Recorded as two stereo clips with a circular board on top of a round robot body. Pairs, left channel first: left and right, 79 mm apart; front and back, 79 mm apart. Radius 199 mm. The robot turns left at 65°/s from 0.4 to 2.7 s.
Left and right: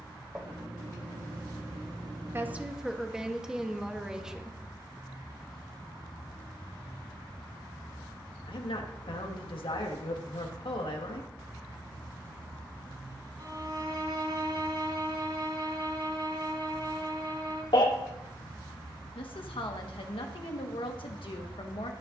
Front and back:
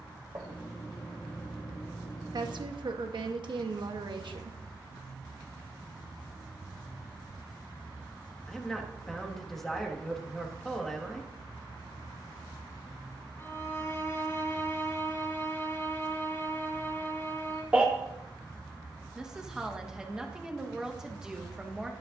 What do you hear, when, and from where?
0.3 s tapping: 155° right, 0.5 m; by 0.5 s 160° right, 0.5 m
2.3 s a woman speaking: 150° right, 1.2 m; by 4.6 s 170° right, 1.2 m
8.5 s a woman speaking: 85° left, 1.7 m
13.4 s a violin: 60° right, 2.5 m
17.7 s a baby crying: 105° left, 3 m
19.1 s a woman speaking: 100° left, 1.5 m